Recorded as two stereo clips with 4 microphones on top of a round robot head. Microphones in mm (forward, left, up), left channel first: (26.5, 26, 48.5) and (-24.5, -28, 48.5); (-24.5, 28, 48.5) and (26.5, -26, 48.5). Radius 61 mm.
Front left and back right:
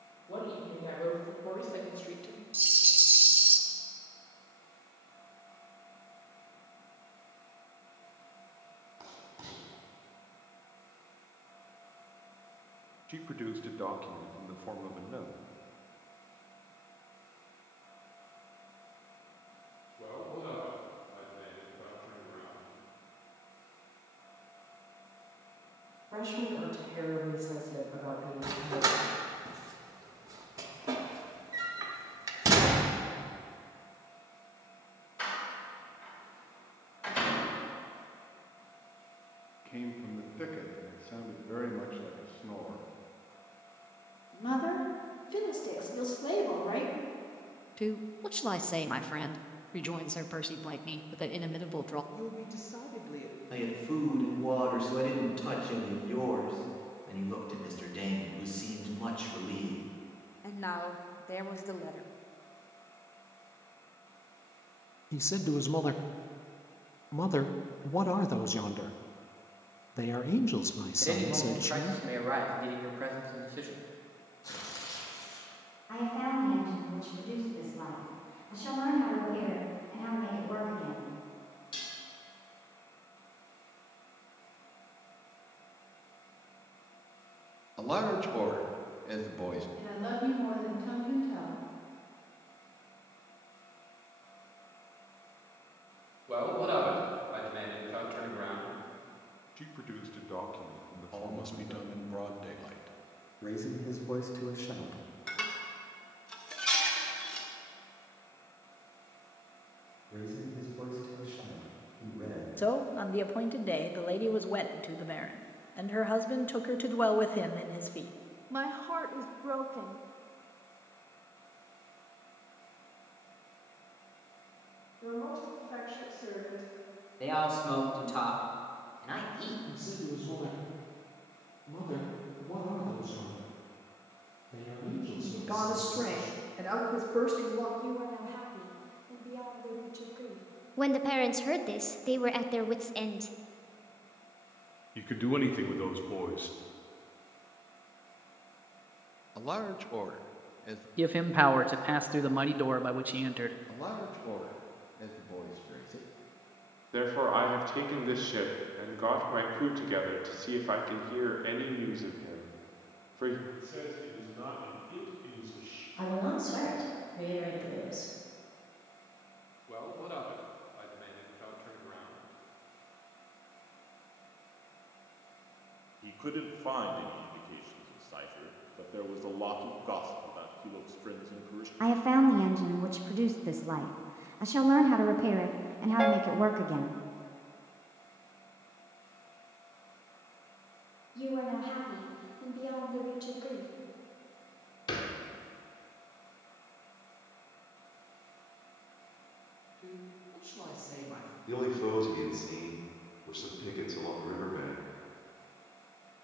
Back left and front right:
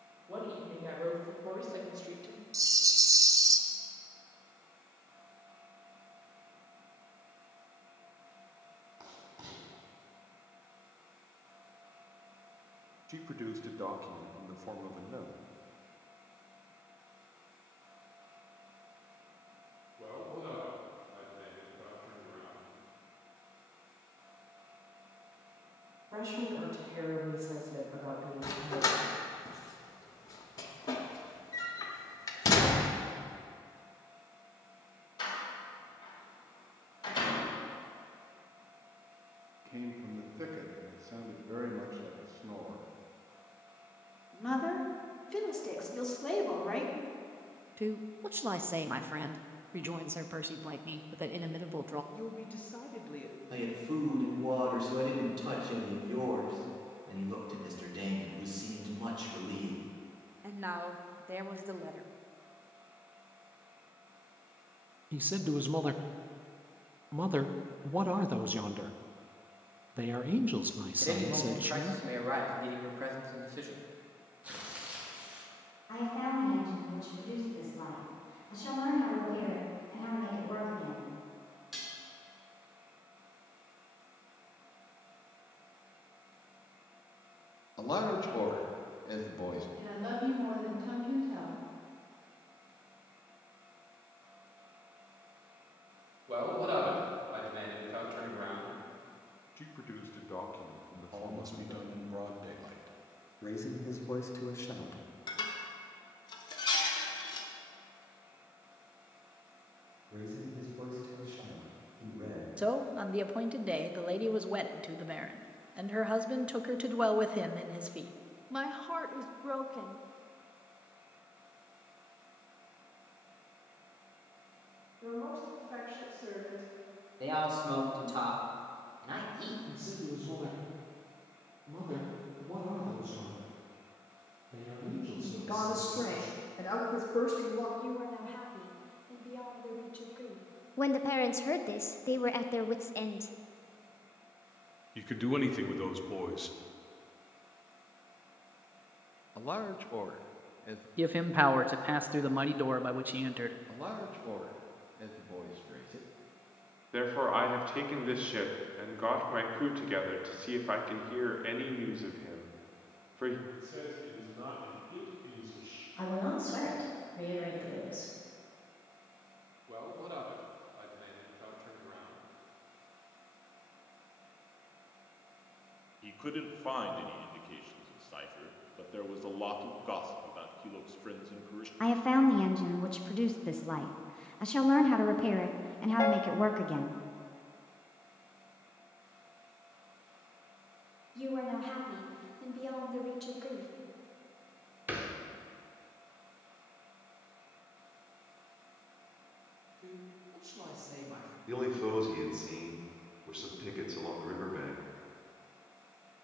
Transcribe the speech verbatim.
One evening I rode with a forty-second Street to She produced a document in the form of a note. Well, hold up, I said, without turning around. Freshmen are terribly sensitive about being tired. Came from the thicket, and it sounded very much like a snore. Mother? Fiddlesticks, we'll slave all right. To what shall I say, my friend? Rejoined Sir Percy Blakeney with an inimitable drawl. You'll be decidedly... I had food and water, so I didn't touch any of yours. And he looked at Mister Damon, who seemed much relieved. And now, there was the letter. He said to his mother, Mother, what are those yonder? They are angels, my son, said she. At any moment, crisis may arise needing your presence and decision. I have found the engine which produced this light. I shall learn how to repair it and how to make it work again. A large horde, as the boys... And I love you more than tongue can tell. Well, what of it? I demanded without turning around. She produced a document in the form of a note. All must be done in broad daylight. Raising his voice to a shout. Raising his voice to a shout, he read. So, on the appointed day, the lady was wedded to the Baron, and her husband took her to dwell with him in his fief. My heart is broken. Your most affectionate servant. They all smoked and talked, and I eat. He said to his mother, Mother, what are those yonder? They are angels. He had gone astray, and out of his bursting luck you are now happy, and beyond the reach of grief. When the parents heard this, they were at their wits' end. You can do anything with those boys. A large order. As Give him power to pass through the mighty door by which he entered. A large order, as the boys phrase it. Therefore I have taken this ship, and got my crew together to see if I can hear any news of him. For he says it is not an it, it is a sh. I will not swear it, reiterated Luis. Well, what of it? I demanded without turning around. He couldn't find any indications of cipher, but there was a lot of gossip about Keloq's friends and parishioners. I have found the engine which produced this light. I shall learn how to repair it and how to make it work again. You are now happy and beyond the reach of grief. What shall I say, my friend? The only photos he had seen were some pickets along the riverbank.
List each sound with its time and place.
0.3 s a woman speaking: 25° left, 3.5 m; by 2.4 s 45° right, 1.7 m
2.5 s a rattle: 75° right, 0.6 m
9.0 s writing: 80° right, 2.5 m
13.1 s a man speaking: 70° right, 0.9 m
20.0 s a man speaking: 10° left, 2.5 m
26.1 s a woman speaking: 90° right, 3 m
28.4 s a dog barking: straight behind, 0.9 m
35.2 s a door slam: 120° left, 2 m
39.6 s a man speaking: 20° right, 1.1 m
44.3 s a woman speaking: 55° left, 1.5 m
47.8 s a woman speaking: 20° right, 0.6 m
52.1 s a woman speaking: 75° left, 1.3 m
53.5 s a man speaking: 30° right, 2.5 m
60.4 s a woman speaking: 5° left, 0.7 m
65.1 s a man speaking: 10° left, 0.6 m
71.0 s a man speaking: 85° right, 1.5 m
74.4 s tearing paper: 20° left, 1.7 m
75.9 s a woman speaking: 95° left, 4 m
81.7 s dishes clattering: 45° left, 2 m
87.8 s a man speaking: 135° left, 1.3 m
89.8 s a woman speaking: 25° right, 3.5 m
96.3 s a man speaking: 65° right, 3 m
99.6 s a man speaking: 110° left, 1.2 m
101.1 s a man speaking: 35° right, 1.3 m
103.4 s a man speaking: 95° left, 1.3 m
105.3 s dishes clattering: 125° left, 1.2 m
110.1 s a man speaking: 65° right, 4 m
112.6 s a man speaking: 15° left, 0.6 m
118.5 s a woman speaking: 120° right, 0.6 m
125.0 s a woman speaking: 10° left, 2.5 m
127.2 s a man speaking: 30° right, 2 m
129.7 s a man speaking: 5° left, 1.8 m
135.2 s a woman speaking: 145° left, 1.3 m
137.8 s a woman speaking: 160° right, 1.4 m
140.8 s a woman speaking: 125° left, 0.6 m
144.9 s a man speaking: 50° left, 0.9 m
149.3 s a man speaking: 125° left, 0.5 m
151.0 s a man speaking: 85° right, 0.5 m
153.7 s a man speaking: 20° left, 0.8 m
156.9 s a man speaking: 115° right, 1.1 m
163.5 s a man speaking: 75° right, 4 m
166.0 s a woman speaking: 70° left, 4 m
169.7 s a man speaking: 15° right, 1.6 m
176.0 s a man speaking: 145° right, 1.0 m
181.8 s a woman speaking: 155° right, 0.5 m
186.0 s a piano: 145° left, 0.6 m
191.2 s a woman speaking: 50° left, 2.0 m
194.9 s a thud: 20° left, 1.0 m
199.8 s a woman speaking: 15° right, 2.5 m
201.5 s a man speaking: 30° left, 1.9 m